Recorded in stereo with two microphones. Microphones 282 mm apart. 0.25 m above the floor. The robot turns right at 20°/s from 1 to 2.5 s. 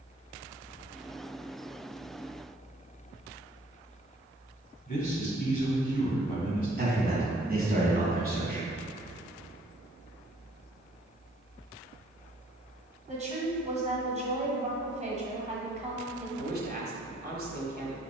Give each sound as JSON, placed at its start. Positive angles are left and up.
{"t": 4.9, "sound": "a man speaking", "side_deg": 30, "distance_m": 2.0}
{"t": 6.8, "sound": "a man speaking", "side_deg": -35, "distance_m": 2.0}
{"t": 13.1, "sound": "a woman speaking", "side_deg": -25, "distance_m": 1.5}
{"t": 16.4, "sound": "a man speaking", "side_deg": -35, "distance_m": 1.3}